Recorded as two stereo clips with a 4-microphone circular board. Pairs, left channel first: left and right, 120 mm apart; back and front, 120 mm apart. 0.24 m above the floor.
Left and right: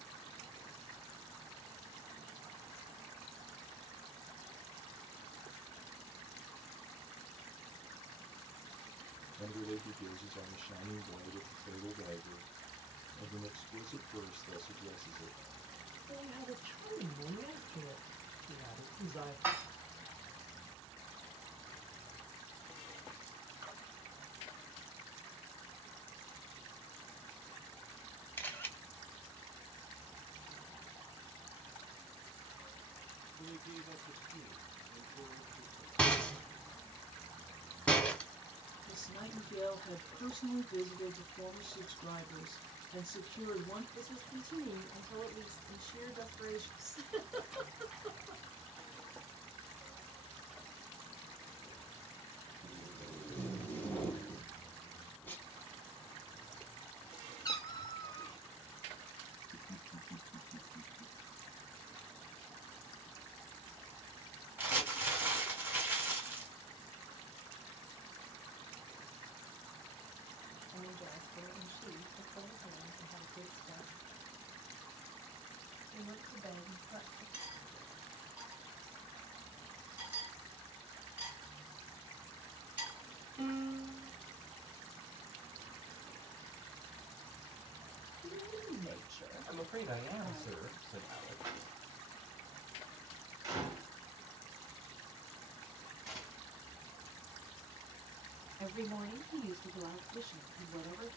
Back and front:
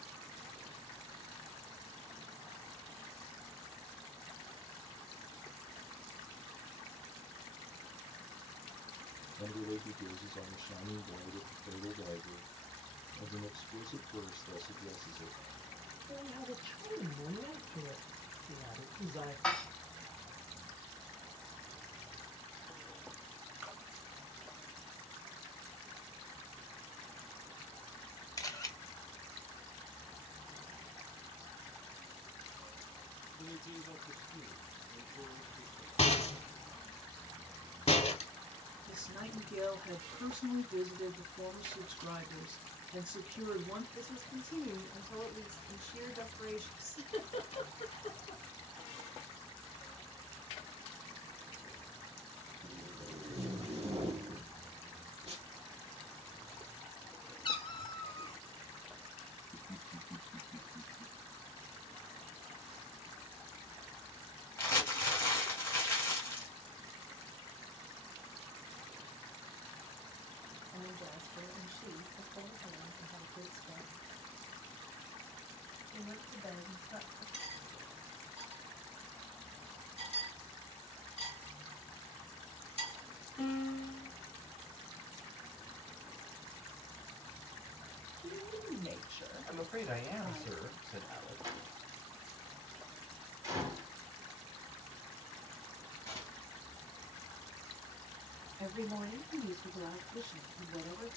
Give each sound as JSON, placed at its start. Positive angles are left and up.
{"t": 9.3, "sound": "a man speaking", "azimuth_deg": -165, "distance_m": 1.1}
{"t": 16.1, "sound": "a woman speaking", "azimuth_deg": -20, "distance_m": 1.8}
{"t": 19.4, "sound": "dishes clattering", "azimuth_deg": -110, "distance_m": 0.8}
{"t": 23.6, "sound": "a splash", "azimuth_deg": -65, "distance_m": 1.0}
{"t": 28.4, "sound": "a camera shutter", "azimuth_deg": 150, "distance_m": 0.6}
{"t": 33.4, "sound": "a man speaking", "azimuth_deg": -145, "distance_m": 1.2}
{"t": 36.0, "sound": "a rattle", "azimuth_deg": 170, "distance_m": 0.6}
{"t": 38.9, "sound": "a woman speaking", "azimuth_deg": 65, "distance_m": 1.1}
{"t": 43.9, "sound": "a woman speaking", "azimuth_deg": -105, "distance_m": 1.6}
{"t": 46.8, "sound": "a giggle", "azimuth_deg": -175, "distance_m": 0.8}
{"t": 52.6, "sound": "tape being pulled", "azimuth_deg": 20, "distance_m": 0.8}
{"t": 57.5, "sound": "a cat meowing", "azimuth_deg": 140, "distance_m": 0.6}
{"t": 59.5, "sound": "laughter", "azimuth_deg": 95, "distance_m": 1.0}
{"t": 64.6, "sound": "crumpling", "azimuth_deg": -140, "distance_m": 1.6}
{"t": 70.7, "sound": "a woman speaking", "azimuth_deg": 35, "distance_m": 1.3}
{"t": 75.9, "sound": "a woman speaking", "azimuth_deg": -85, "distance_m": 1.7}
{"t": 77.3, "sound": "cutlery clinking", "azimuth_deg": -15, "distance_m": 1.2}
{"t": 83.4, "sound": "a piano", "azimuth_deg": -85, "distance_m": 1.4}
{"t": 88.2, "sound": "a woman speaking", "azimuth_deg": -75, "distance_m": 1.1}
{"t": 89.5, "sound": "a man speaking", "azimuth_deg": -90, "distance_m": 1.8}
{"t": 91.4, "sound": "a door slam", "azimuth_deg": -40, "distance_m": 1.3}
{"t": 96.0, "sound": "tearing paper", "azimuth_deg": 180, "distance_m": 1.7}
{"t": 98.6, "sound": "a woman speaking", "azimuth_deg": -40, "distance_m": 1.7}